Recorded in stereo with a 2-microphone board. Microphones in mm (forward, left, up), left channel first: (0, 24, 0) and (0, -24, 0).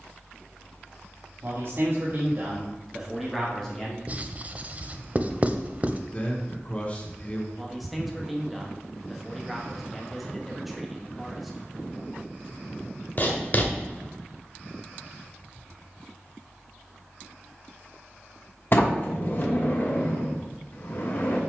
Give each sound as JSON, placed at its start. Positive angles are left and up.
{"t": 1.4, "sound": "a man speaking", "side_deg": -55, "distance_m": 2.0}
{"t": 4.1, "sound": "writing", "side_deg": -30, "distance_m": 0.6}
{"t": 6.1, "sound": "a man speaking", "side_deg": 25, "distance_m": 2.0}
{"t": 7.6, "sound": "a man speaking", "side_deg": 0, "distance_m": 1.2}
{"t": 13.2, "sound": "writing", "side_deg": 40, "distance_m": 1.3}
{"t": 18.7, "sound": "a sliding door", "side_deg": 50, "distance_m": 1.2}